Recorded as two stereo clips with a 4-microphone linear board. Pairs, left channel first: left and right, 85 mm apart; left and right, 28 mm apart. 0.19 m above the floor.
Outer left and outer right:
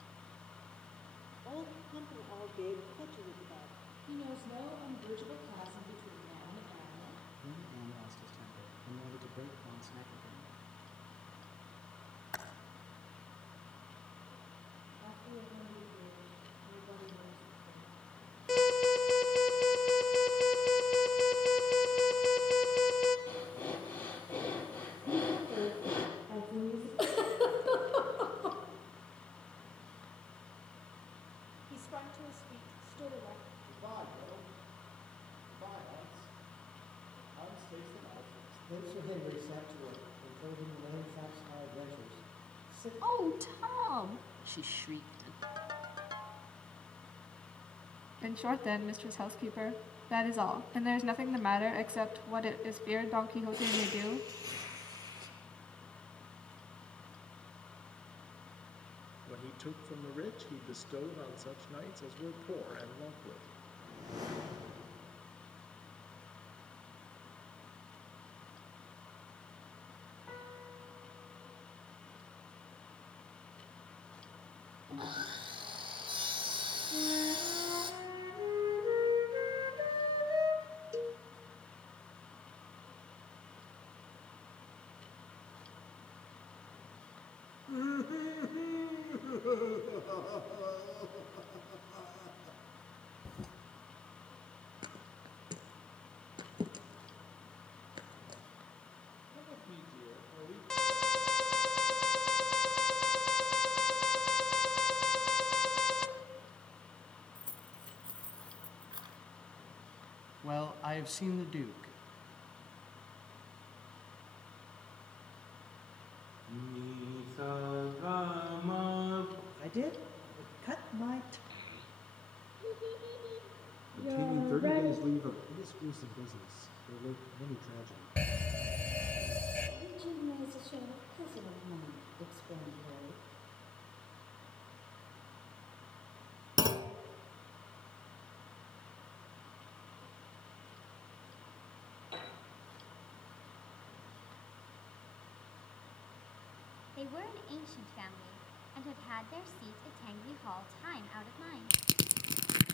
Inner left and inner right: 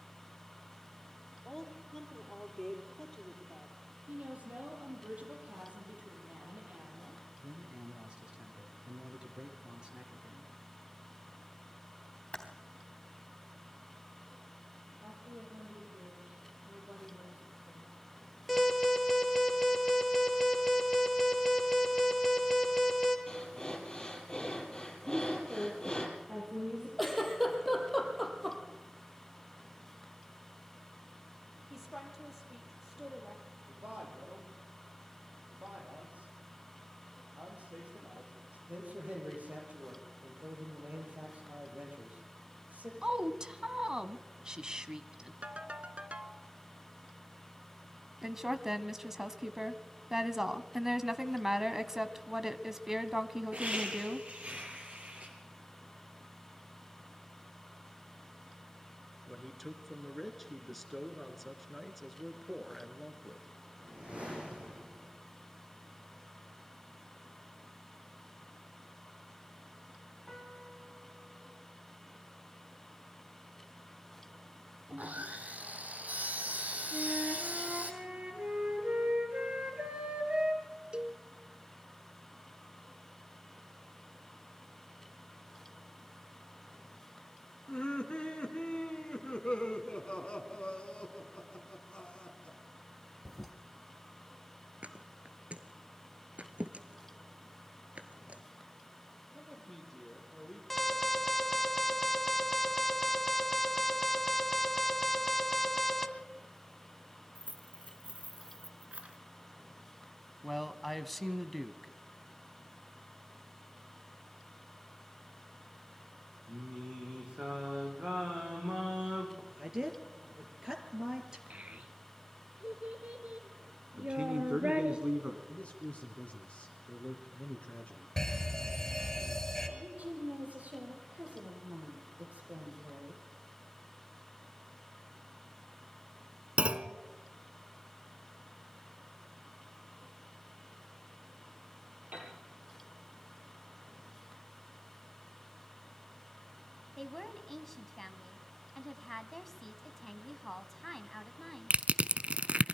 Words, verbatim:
All come from our big culture with God. He knows no unbridgeable chasm between man and animal. Him and also temper, in order to break one's neck again. After a hundred years, nobody knows the same. As the music. He sprang to his feet, stood erect. Goodbye, Bill. Goodbye, Alex. I'm safe tonight. Mister Henry sat to work, including the rain satisfied record. Oh, Tom! She shrieked. In short then, Mistress Housekeeper, that is all, and there is nothing the matter except what it is feared Don Quixote may do. What he took from the rich, he bestowed on such knights as were poor and loved with. Well, I have seen the Duke. I did? Cut my tongue. Obtaining thirty right. days leave of inexclusive business. There were many tragedies. Virginia is a sort of personal moment, explains Harry. They were an ancient family, and have had their seat at Tangley Hall time out of mind.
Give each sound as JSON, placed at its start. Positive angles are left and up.
{"t": 1.4, "sound": "a woman speaking", "side_deg": 10, "distance_m": 4.5}
{"t": 4.1, "sound": "a woman speaking", "side_deg": -65, "distance_m": 6.0}
{"t": 7.4, "sound": "a man speaking", "side_deg": -40, "distance_m": 3.5}
{"t": 12.3, "sound": "typing on a keyboard", "side_deg": 40, "distance_m": 3.5}
{"t": 15.0, "sound": "a woman speaking", "side_deg": -70, "distance_m": 6.5}
{"t": 18.5, "sound": "an alarm", "side_deg": 0, "distance_m": 2.5}
{"t": 23.3, "sound": "breathing", "side_deg": 25, "distance_m": 5.0}
{"t": 25.1, "sound": "a woman speaking", "side_deg": -30, "distance_m": 9.5}
{"t": 27.0, "sound": "a giggle", "side_deg": 0, "distance_m": 3.5}
{"t": 31.7, "sound": "a woman speaking", "side_deg": -5, "distance_m": 4.5}
{"t": 33.7, "sound": "a man speaking", "side_deg": -60, "distance_m": 7.5}
{"t": 38.7, "sound": "a man speaking", "side_deg": -70, "distance_m": 6.0}
{"t": 43.0, "sound": "a woman speaking", "side_deg": -30, "distance_m": 1.1}
{"t": 45.4, "sound": "a ringtone", "side_deg": -60, "distance_m": 1.0}
{"t": 48.2, "sound": "a woman speaking", "side_deg": -15, "distance_m": 1.0}
{"t": 53.5, "sound": "laughter", "side_deg": -60, "distance_m": 4.5}
{"t": 59.3, "sound": "a man speaking", "side_deg": 0, "distance_m": 2.5}
{"t": 63.8, "sound": "a whoosh", "side_deg": -50, "distance_m": 8.0}
{"t": 70.3, "sound": "a piano", "side_deg": 0, "distance_m": 6.5}
{"t": 74.9, "sound": "sawing", "side_deg": -75, "distance_m": 2.5}
{"t": 76.9, "sound": "a flute", "side_deg": -55, "distance_m": 3.0}
{"t": 80.9, "sound": "a cowbell", "side_deg": -35, "distance_m": 0.9}
{"t": 87.7, "sound": "laughter", "side_deg": 45, "distance_m": 2.0}
{"t": 93.2, "sound": "a toilet flushing", "side_deg": 5, "distance_m": 2.0}
{"t": 94.8, "sound": "a thud", "side_deg": -60, "distance_m": 1.5}
{"t": 99.3, "sound": "a woman speaking", "side_deg": 5, "distance_m": 5.0}
{"t": 100.7, "sound": "an alarm", "side_deg": 10, "distance_m": 1.3}
{"t": 107.3, "sound": "keys jangling", "side_deg": -60, "distance_m": 1.8}
{"t": 110.4, "sound": "a man speaking", "side_deg": 5, "distance_m": 1.0}
{"t": 116.5, "sound": "singing", "side_deg": -40, "distance_m": 5.5}
{"t": 119.5, "sound": "a woman speaking", "side_deg": -25, "distance_m": 3.0}
{"t": 121.5, "sound": "a child speaking", "side_deg": -55, "distance_m": 2.5}
{"t": 124.0, "sound": "a man speaking", "side_deg": -45, "distance_m": 1.8}
{"t": 125.5, "sound": "a man speaking", "side_deg": 45, "distance_m": 2.0}
{"t": 128.2, "sound": "a fire alarm", "side_deg": 10, "distance_m": 5.5}
{"t": 129.8, "sound": "a woman speaking", "side_deg": -75, "distance_m": 6.0}
{"t": 136.6, "sound": "a clunk", "side_deg": -55, "distance_m": 0.7}
{"t": 142.1, "sound": "a piano", "side_deg": -65, "distance_m": 4.5}
{"t": 147.0, "sound": "a woman speaking", "side_deg": 10, "distance_m": 1.2}
{"t": 151.7, "sound": "crushing", "side_deg": -60, "distance_m": 0.5}